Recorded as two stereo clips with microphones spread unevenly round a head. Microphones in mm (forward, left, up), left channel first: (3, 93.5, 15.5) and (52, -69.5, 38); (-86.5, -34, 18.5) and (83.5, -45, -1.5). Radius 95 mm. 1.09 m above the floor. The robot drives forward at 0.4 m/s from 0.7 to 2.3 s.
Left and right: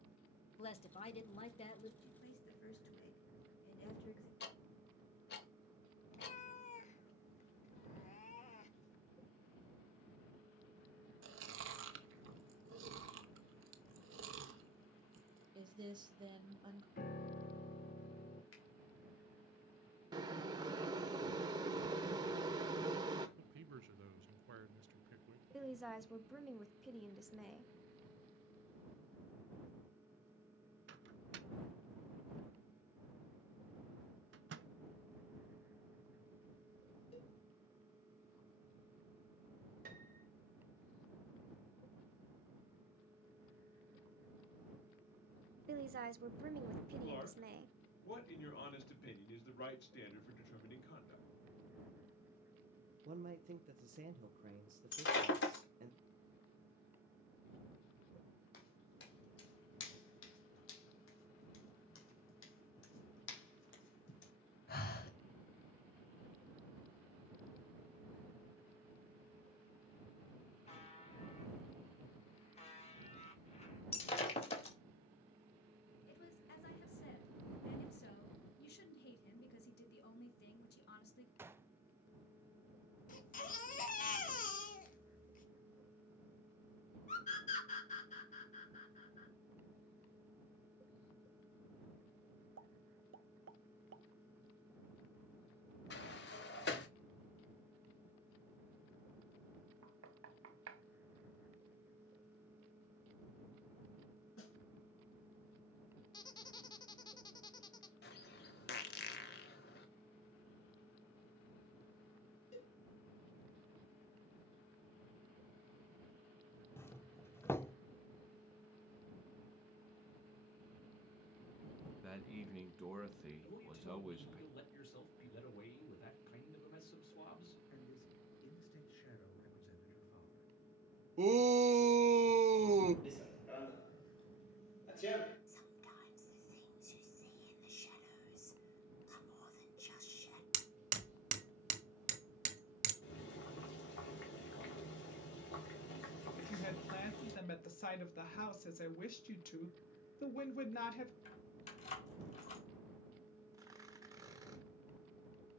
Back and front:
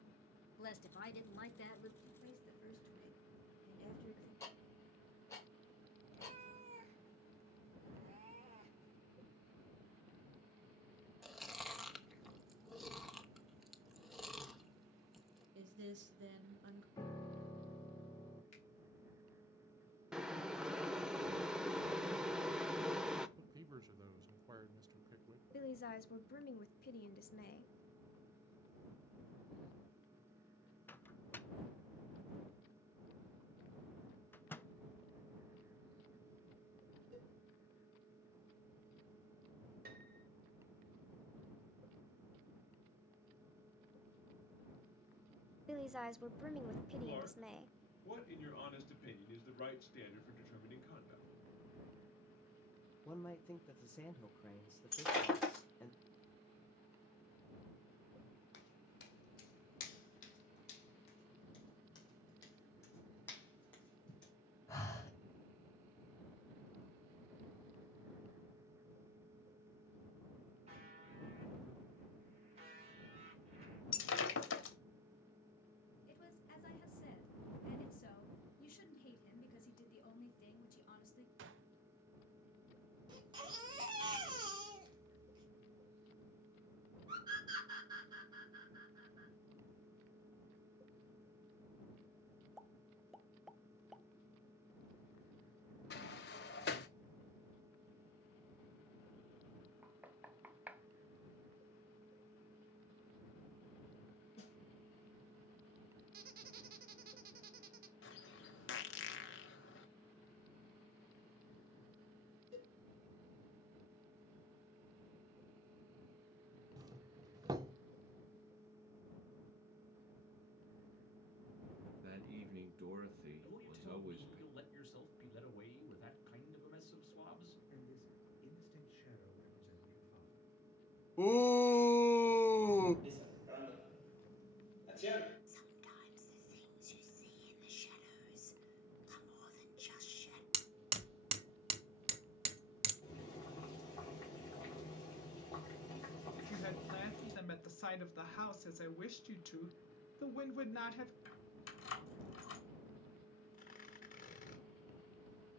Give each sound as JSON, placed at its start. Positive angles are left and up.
{"t": 0.6, "sound": "a woman speaking", "azimuth_deg": 145, "distance_m": 0.9}
{"t": 2.0, "sound": "a woman speaking", "azimuth_deg": 125, "distance_m": 3.0}
{"t": 4.4, "sound": "ticking", "azimuth_deg": 100, "distance_m": 1.6}
{"t": 6.1, "sound": "a cat meowing", "azimuth_deg": 55, "distance_m": 0.8}
{"t": 11.2, "sound": "chewing", "azimuth_deg": -90, "distance_m": 1.1}
{"t": 15.6, "sound": "a woman speaking", "azimuth_deg": -5, "distance_m": 1.7}
{"t": 17.0, "sound": "a piano", "azimuth_deg": 100, "distance_m": 1.3}
{"t": 18.5, "sound": "a finger snap", "azimuth_deg": 120, "distance_m": 3.0}
{"t": 20.1, "sound": "boiling", "azimuth_deg": -100, "distance_m": 0.8}
{"t": 23.4, "sound": "a man speaking", "azimuth_deg": -70, "distance_m": 0.7}
{"t": 25.5, "sound": "a woman speaking", "azimuth_deg": -165, "distance_m": 1.1}
{"t": 30.9, "sound": "a microwave", "azimuth_deg": -105, "distance_m": 0.6}
{"t": 37.1, "sound": "a cowbell", "azimuth_deg": 50, "distance_m": 2.5}
{"t": 39.9, "sound": "a piano", "azimuth_deg": -35, "distance_m": 1.2}
{"t": 45.7, "sound": "a woman speaking", "azimuth_deg": -85, "distance_m": 0.8}
{"t": 47.0, "sound": "a man speaking", "azimuth_deg": 130, "distance_m": 3.0}
{"t": 53.0, "sound": "a man speaking", "azimuth_deg": -100, "distance_m": 0.8}
{"t": 54.9, "sound": "breaking glass", "azimuth_deg": 90, "distance_m": 5.0}
{"t": 58.5, "sound": "footsteps", "azimuth_deg": 155, "distance_m": 3.0}
{"t": 64.7, "sound": "breathing", "azimuth_deg": 100, "distance_m": 1.5}
{"t": 70.7, "sound": "a buzzer", "azimuth_deg": 55, "distance_m": 3.0}
{"t": 73.9, "sound": "breaking glass", "azimuth_deg": 165, "distance_m": 1.9}
{"t": 76.1, "sound": "a woman speaking", "azimuth_deg": 130, "distance_m": 2.0}
{"t": 81.4, "sound": "a gunshot", "azimuth_deg": 5, "distance_m": 0.6}
{"t": 83.1, "sound": "a baby crying", "azimuth_deg": 65, "distance_m": 1.6}
{"t": 87.1, "sound": "a scream", "azimuth_deg": 65, "distance_m": 2.0}
{"t": 92.6, "sound": "a pop", "azimuth_deg": -90, "distance_m": 0.7}
{"t": 95.9, "sound": "a sliding door", "azimuth_deg": 145, "distance_m": 1.1}
{"t": 99.8, "sound": "knocking", "azimuth_deg": -85, "distance_m": 0.8}
{"t": 104.4, "sound": "a snare drum", "azimuth_deg": 120, "distance_m": 2.5}
{"t": 106.1, "sound": "a squeak", "azimuth_deg": 40, "distance_m": 0.8}
{"t": 108.0, "sound": "a bird", "azimuth_deg": 145, "distance_m": 1.2}
{"t": 112.5, "sound": "a cowbell", "azimuth_deg": 60, "distance_m": 3.0}
{"t": 116.8, "sound": "a doorbell", "azimuth_deg": 45, "distance_m": 0.6}
{"t": 122.0, "sound": "a man speaking", "azimuth_deg": 20, "distance_m": 1.4}
{"t": 123.4, "sound": "a man speaking", "azimuth_deg": 140, "distance_m": 3.0}
{"t": 127.7, "sound": "a man speaking", "azimuth_deg": 115, "distance_m": 3.0}
{"t": 131.2, "sound": "a shout", "azimuth_deg": -105, "distance_m": 0.8}
{"t": 133.0, "sound": "running footsteps", "azimuth_deg": -5, "distance_m": 1.1}
{"t": 135.5, "sound": "whispering", "azimuth_deg": 180, "distance_m": 1.7}
{"t": 140.5, "sound": "hammering", "azimuth_deg": -50, "distance_m": 1.1}
{"t": 143.0, "sound": "boiling", "azimuth_deg": 105, "distance_m": 2.5}
{"t": 146.4, "sound": "a woman speaking", "azimuth_deg": 150, "distance_m": 1.7}
{"t": 151.2, "sound": "keys jangling", "azimuth_deg": 160, "distance_m": 2.0}
{"t": 153.5, "sound": "tearing paper", "azimuth_deg": -145, "distance_m": 1.4}